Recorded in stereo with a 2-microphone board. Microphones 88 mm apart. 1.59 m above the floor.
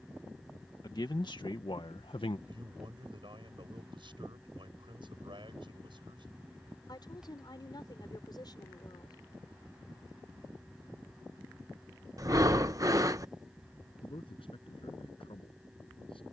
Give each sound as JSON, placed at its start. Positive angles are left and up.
{"t": 0.8, "sound": "a man speaking", "side_deg": 50}
{"t": 2.5, "sound": "a man speaking", "side_deg": -65}
{"t": 6.9, "sound": "a woman speaking", "side_deg": 50}
{"t": 12.2, "sound": "breathing", "side_deg": -40}
{"t": 14.0, "sound": "a man speaking", "side_deg": 80}